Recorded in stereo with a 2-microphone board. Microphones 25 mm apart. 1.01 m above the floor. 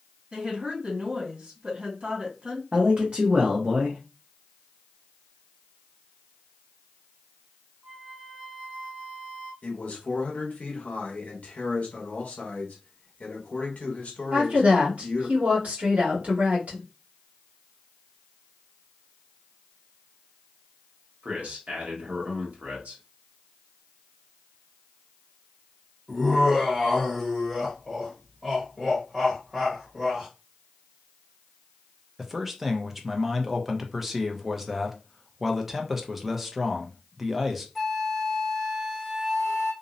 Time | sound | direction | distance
0.3 | a woman speaking | 40° right (ahead or behind) | 1.6 m
2.7 | a man speaking | 45° right (ahead or behind) | 0.7 m
7.8 | a flute | 80° right | 1.1 m
9.6 | a man speaking | 70° left (ahead or behind) | 1.0 m
14.3 | a woman speaking | 60° right (ahead or behind) | 1.3 m
21.2 | a man speaking | 60° right (ahead or behind) | 1.1 m
26.1 | laughter | 10° right (ahead or behind) | 1.1 m
32.2 | a man speaking | 5° right (ahead or behind) | 0.5 m
37.8 | a flute | 5° left (ahead or behind) | 0.8 m